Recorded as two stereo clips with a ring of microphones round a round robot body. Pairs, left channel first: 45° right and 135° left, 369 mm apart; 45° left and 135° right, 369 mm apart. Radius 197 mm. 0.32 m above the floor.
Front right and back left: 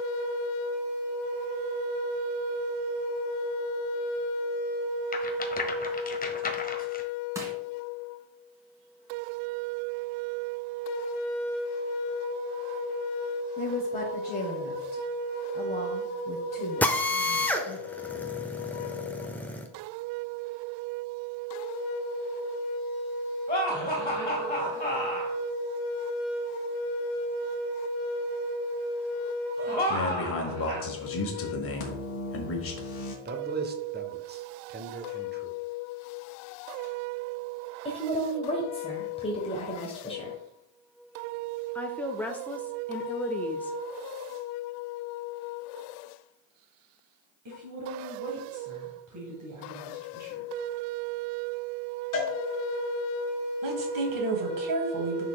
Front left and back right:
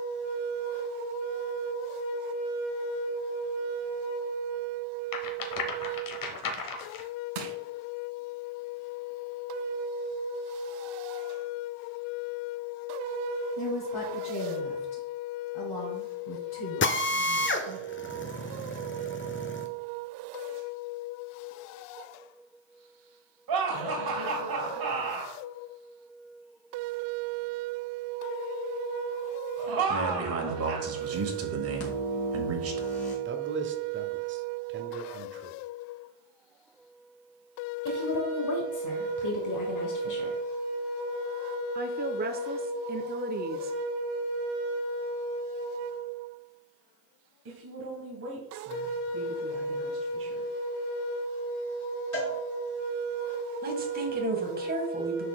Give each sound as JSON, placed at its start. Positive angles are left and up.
{"t": 5.1, "sound": "a rattle", "azimuth_deg": 20, "distance_m": 1.2}
{"t": 7.3, "sound": "crushing", "azimuth_deg": -140, "distance_m": 1.9}
{"t": 13.6, "sound": "a woman speaking", "azimuth_deg": 25, "distance_m": 3.0}
{"t": 16.8, "sound": "a drill", "azimuth_deg": 35, "distance_m": 1.1}
{"t": 23.5, "sound": "laughter", "azimuth_deg": -120, "distance_m": 2.5}
{"t": 29.9, "sound": "a man speaking", "azimuth_deg": -90, "distance_m": 1.7}
{"t": 31.8, "sound": "a microwave", "azimuth_deg": -5, "distance_m": 2.5}
{"t": 33.2, "sound": "a man speaking", "azimuth_deg": -175, "distance_m": 1.1}
{"t": 37.9, "sound": "a woman speaking", "azimuth_deg": 25, "distance_m": 1.3}
{"t": 41.8, "sound": "a woman speaking", "azimuth_deg": -125, "distance_m": 0.9}
{"t": 47.5, "sound": "a woman speaking", "azimuth_deg": 175, "distance_m": 2.0}
{"t": 52.1, "sound": "a cowbell", "azimuth_deg": -10, "distance_m": 4.0}
{"t": 53.6, "sound": "a woman speaking", "azimuth_deg": 160, "distance_m": 2.5}